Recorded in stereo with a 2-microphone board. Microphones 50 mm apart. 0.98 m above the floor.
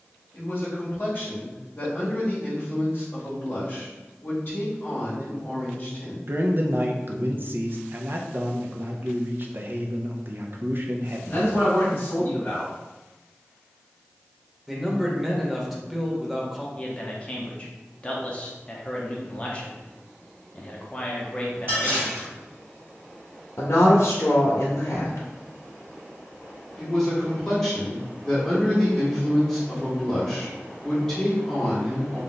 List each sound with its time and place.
0.3 s a man speaking: 45° left (ahead or behind), 1.6 m
6.3 s a man speaking: 45° right (ahead or behind), 0.5 m
11.3 s a man speaking: 40° left (ahead or behind), 2.0 m
14.7 s a man speaking: 10° right (ahead or behind), 0.9 m
16.8 s a man speaking: 20° left (ahead or behind), 0.7 m
21.7 s dishes clattering: 50° right (ahead or behind), 1.5 m
23.6 s a woman speaking: 80° left, 0.7 m
26.8 s a man speaking: 15° left (ahead or behind), 1.9 m